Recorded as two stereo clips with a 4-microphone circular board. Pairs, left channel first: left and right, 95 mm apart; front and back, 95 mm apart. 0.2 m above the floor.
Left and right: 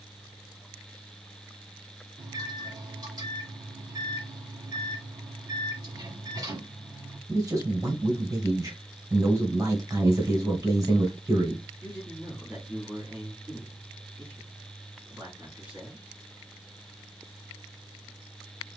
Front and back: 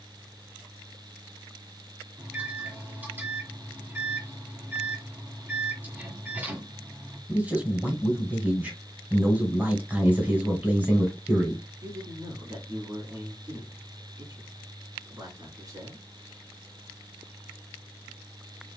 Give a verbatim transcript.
He was just white with rage. And those light eyes of his were blazing with fury. You didn't know that you were a human, did you? The Black Master said.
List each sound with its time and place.
2.2 s a microwave: 115° right, 1.3 m
7.3 s a man speaking: 115° right, 1.9 m
11.8 s a man speaking: 160° right, 2.5 m